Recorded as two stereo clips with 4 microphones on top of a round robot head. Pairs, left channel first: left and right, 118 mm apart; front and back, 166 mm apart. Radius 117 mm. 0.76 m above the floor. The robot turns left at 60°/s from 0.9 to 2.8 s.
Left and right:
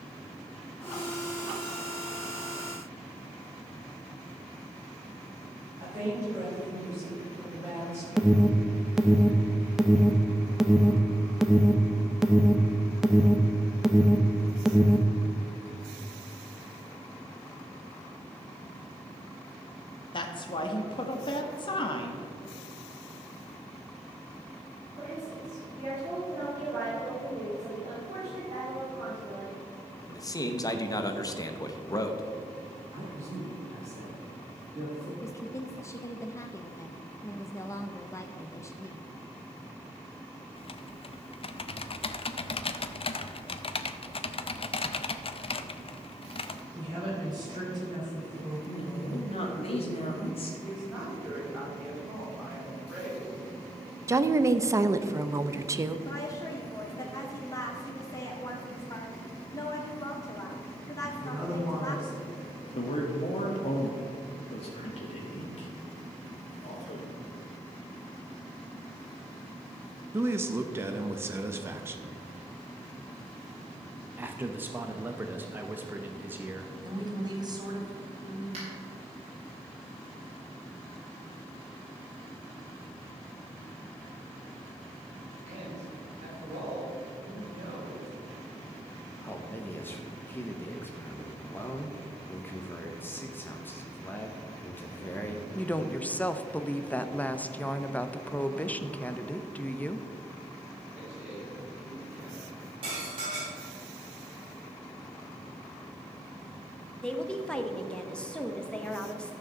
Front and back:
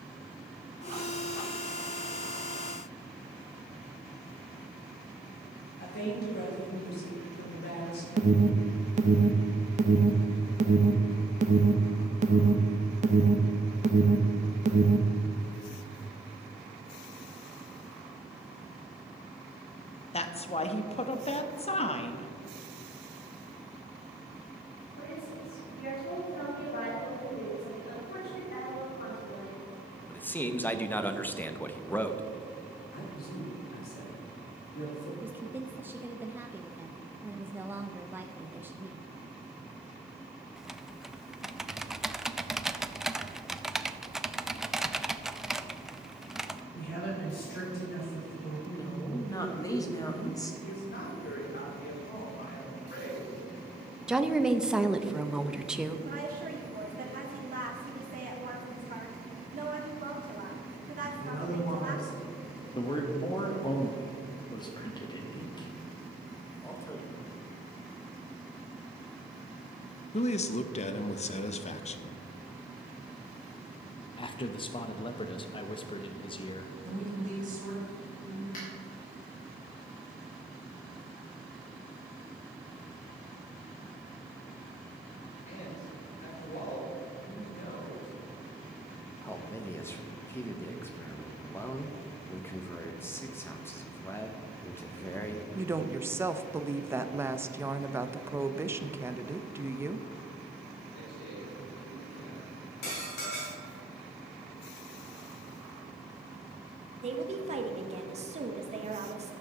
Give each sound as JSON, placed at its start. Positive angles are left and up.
{"t": 5.8, "sound": "a woman speaking", "azimuth_deg": -15, "distance_m": 3.5}
{"t": 8.2, "sound": "an alarm", "azimuth_deg": -175, "distance_m": 0.9}
{"t": 20.1, "sound": "a woman speaking", "azimuth_deg": 45, "distance_m": 1.0}
{"t": 25.0, "sound": "a woman speaking", "azimuth_deg": -30, "distance_m": 2.5}
{"t": 30.1, "sound": "a man speaking", "azimuth_deg": 70, "distance_m": 0.9}
{"t": 32.9, "sound": "a man speaking", "azimuth_deg": -25, "distance_m": 2.5}
{"t": 35.2, "sound": "a woman speaking", "azimuth_deg": 115, "distance_m": 0.7}
{"t": 40.6, "sound": "typing on a keyboard", "azimuth_deg": 95, "distance_m": 0.6}
{"t": 46.7, "sound": "a woman speaking", "azimuth_deg": -30, "distance_m": 4.0}
{"t": 48.7, "sound": "a woman speaking", "azimuth_deg": 65, "distance_m": 1.9}
{"t": 50.6, "sound": "a woman speaking", "azimuth_deg": -5, "distance_m": 3.0}
{"t": 54.1, "sound": "a woman speaking", "azimuth_deg": -100, "distance_m": 0.6}
{"t": 56.0, "sound": "a woman speaking", "azimuth_deg": 150, "distance_m": 1.7}
{"t": 61.0, "sound": "a man speaking", "azimuth_deg": 15, "distance_m": 3.5}
{"t": 62.8, "sound": "a man speaking", "azimuth_deg": 60, "distance_m": 1.2}
{"t": 66.6, "sound": "a man speaking", "azimuth_deg": 75, "distance_m": 2.0}
{"t": 70.1, "sound": "a man speaking", "azimuth_deg": -30, "distance_m": 0.6}
{"t": 74.2, "sound": "a man speaking", "azimuth_deg": -30, "distance_m": 0.6}
{"t": 76.8, "sound": "a woman speaking", "azimuth_deg": -140, "distance_m": 2.5}
{"t": 78.5, "sound": "a finger snap", "azimuth_deg": -45, "distance_m": 4.0}
{"t": 85.5, "sound": "a man speaking", "azimuth_deg": -50, "distance_m": 3.5}
{"t": 89.2, "sound": "a man speaking", "azimuth_deg": 50, "distance_m": 0.9}
{"t": 95.5, "sound": "a woman speaking", "azimuth_deg": 140, "distance_m": 0.6}
{"t": 100.9, "sound": "a man speaking", "azimuth_deg": -10, "distance_m": 3.5}
{"t": 102.8, "sound": "dishes clattering", "azimuth_deg": -30, "distance_m": 3.5}
{"t": 107.0, "sound": "a woman speaking", "azimuth_deg": 170, "distance_m": 1.0}